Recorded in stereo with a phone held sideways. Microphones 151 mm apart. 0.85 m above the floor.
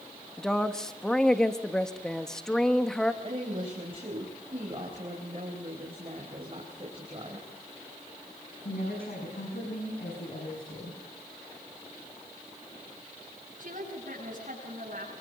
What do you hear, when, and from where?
0.4 s a woman speaking: 5° left (ahead or behind), 1.3 m
3.2 s a woman speaking: 40° right (ahead or behind), 4 m
8.7 s a woman speaking: 75° left (ahead or behind), 7 m
13.6 s a woman speaking: 60° right (ahead or behind), 7 m